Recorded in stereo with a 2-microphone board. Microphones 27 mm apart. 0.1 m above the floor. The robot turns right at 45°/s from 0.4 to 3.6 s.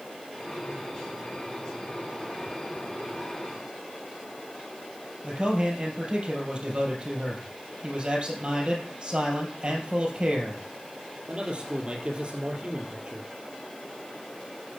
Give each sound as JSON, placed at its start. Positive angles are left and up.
{"t": 5.2, "sound": "a man speaking", "side_deg": -40, "distance_m": 3.5}
{"t": 11.3, "sound": "a man speaking", "side_deg": -40, "distance_m": 2.5}